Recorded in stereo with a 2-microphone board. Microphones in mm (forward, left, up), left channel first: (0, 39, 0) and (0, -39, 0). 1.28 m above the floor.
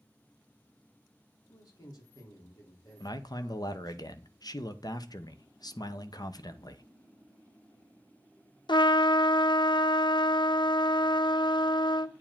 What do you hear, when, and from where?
1.5 s a man speaking: 55° left (ahead or behind), 3 m
3.0 s a man speaking: 55° left (ahead or behind), 0.8 m
8.7 s a trumpet: 80° left, 0.5 m